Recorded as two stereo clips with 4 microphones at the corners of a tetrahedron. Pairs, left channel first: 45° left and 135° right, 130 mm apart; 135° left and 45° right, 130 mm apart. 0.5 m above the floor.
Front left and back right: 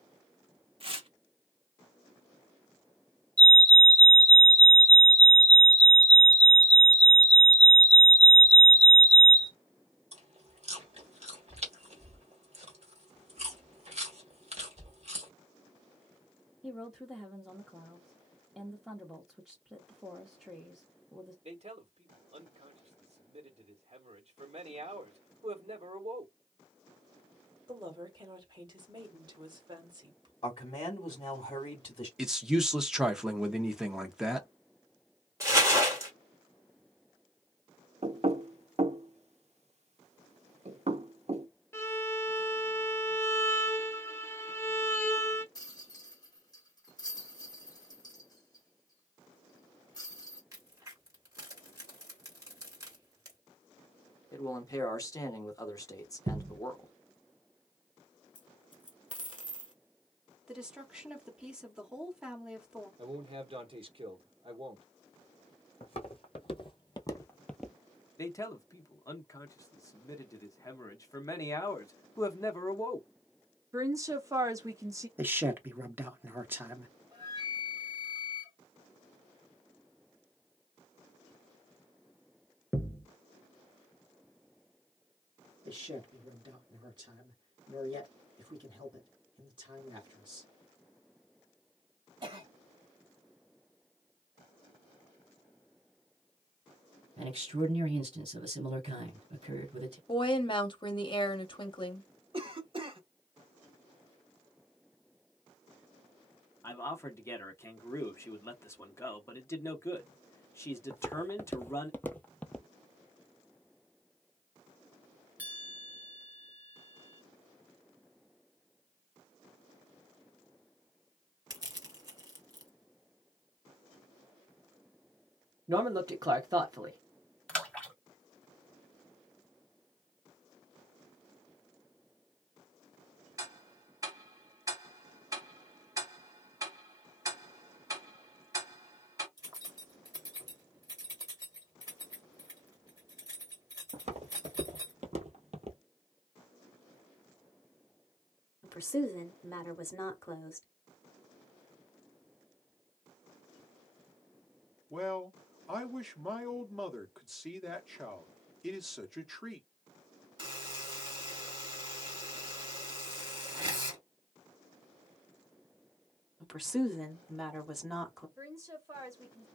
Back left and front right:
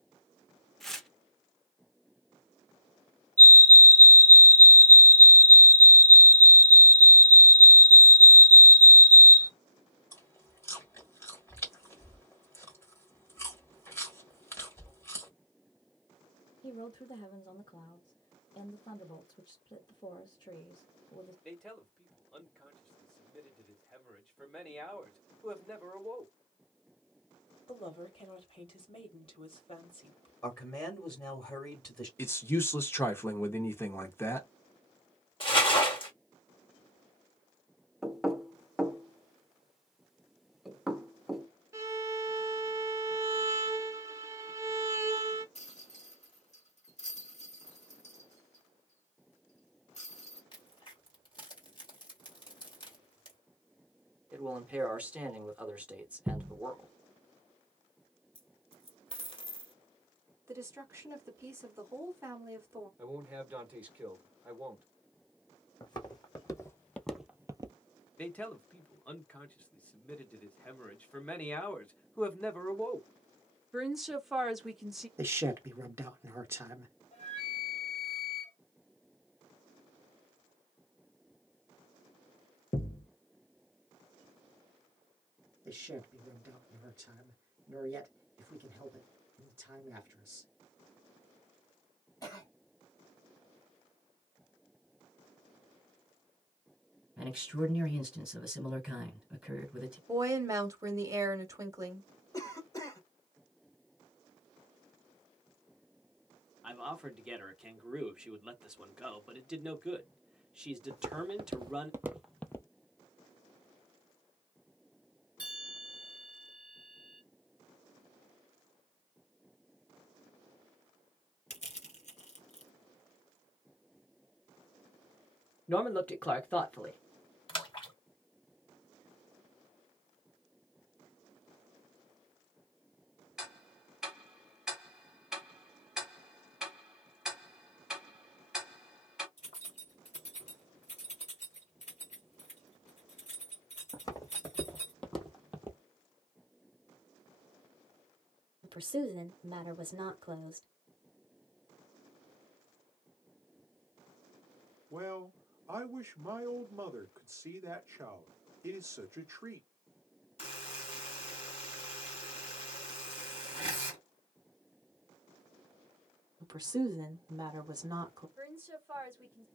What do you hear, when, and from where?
0.8 s tearing paper: 140° right, 0.7 m
3.4 s a fire alarm: 160° right, 2.5 m
10.1 s chewing: 160° right, 1.4 m
16.6 s a woman speaking: 140° left, 1.0 m
21.4 s a man speaking: 140° right, 1.4 m
27.7 s a woman speaking: 175° left, 1.6 m
30.4 s a man speaking: 80° left, 1.2 m
32.2 s a man speaking: 150° left, 0.7 m
35.4 s crumpling: 165° left, 1.7 m
38.0 s knocking: 130° right, 0.5 m
41.7 s a violin: 10° right, 0.5 m
45.5 s a rattle: 105° left, 0.9 m
50.5 s a crack: 165° left, 1.9 m
54.3 s a man speaking: 20° left, 0.9 m
56.3 s a thud: 130° right, 1.4 m
58.4 s a dropped coin: 90° left, 1.0 m
60.5 s a woman speaking: 65° right, 1.2 m
63.0 s a man speaking: 120° right, 1.0 m
65.8 s footsteps: 80° left, 1.2 m; by 67.8 s 55° right, 0.5 m
68.2 s a man speaking: 70° left, 0.8 m
73.7 s a woman speaking: 130° right, 0.7 m
75.2 s a man speaking: 85° right, 0.8 m
77.1 s a flute: 165° left, 1.4 m
82.7 s a thud: 120° left, 1.0 m
85.7 s a man speaking: 110° right, 1.5 m
92.2 s a cough: 175° right, 1.8 m
97.2 s a man speaking: 125° right, 1.9 m
100.1 s a woman speaking: 10° left, 0.9 m
102.3 s a cough: 170° right, 1.1 m
106.6 s a man speaking: 25° left, 0.8 m
110.9 s footsteps: 25° right, 0.9 m; by 112.7 s 115° left, 0.5 m
115.4 s a bell: 155° left, 1.5 m
121.5 s crushing: 165° left, 1.7 m
125.7 s a man speaking: 160° right, 0.8 m
127.5 s a splash: 125° left, 1.6 m
133.4 s ticking: 125° right, 1.3 m
139.4 s keys jangling: 165° left, 1.5 m
143.9 s footsteps: 165° right, 1.4 m; by 145.8 s 115° right, 0.9 m
148.6 s a woman speaking: 20° right, 1.0 m
154.9 s a man speaking: 50° right, 0.9 m
160.4 s a buzzer: 170° left, 1.6 m
166.4 s a woman speaking: 50° right, 1.2 m
168.4 s a woman speaking: 100° right, 1.4 m